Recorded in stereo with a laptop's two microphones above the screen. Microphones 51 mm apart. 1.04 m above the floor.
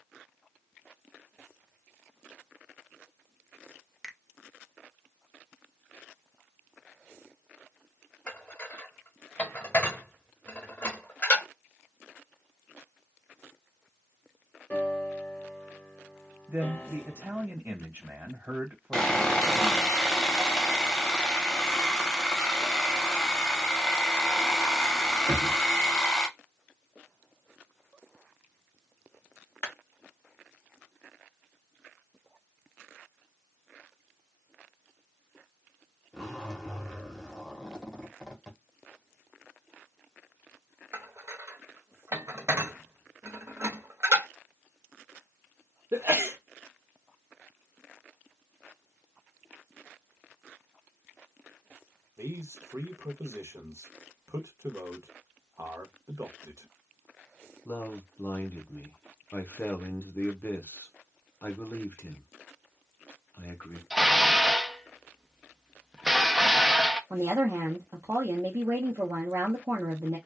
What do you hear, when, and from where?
4.0 s a finger snap: centre (ahead or behind), 0.6 m
8.3 s dishes clattering: 30° left (ahead or behind), 1.1 m
14.7 s a piano: 25° left (ahead or behind), 0.9 m
16.5 s a man speaking: 40° right (ahead or behind), 1.5 m
18.9 s sawing: 10° left (ahead or behind), 1.2 m
25.3 s a drawer: 70° right (ahead or behind), 0.7 m
29.6 s a clap: 40° left (ahead or behind), 0.9 m
36.1 s a zipper: 10° left (ahead or behind), 1.0 m
40.9 s dishes clattering: 55° right (ahead or behind), 0.7 m
45.9 s a sneeze: 55° right (ahead or behind), 0.9 m
52.2 s a man speaking: 70° right (ahead or behind), 0.9 m
57.6 s a man speaking: 35° left (ahead or behind), 0.8 m
63.9 s dishes clattering: 10° right (ahead or behind), 0.6 m
67.1 s a woman speaking: 55° right (ahead or behind), 0.7 m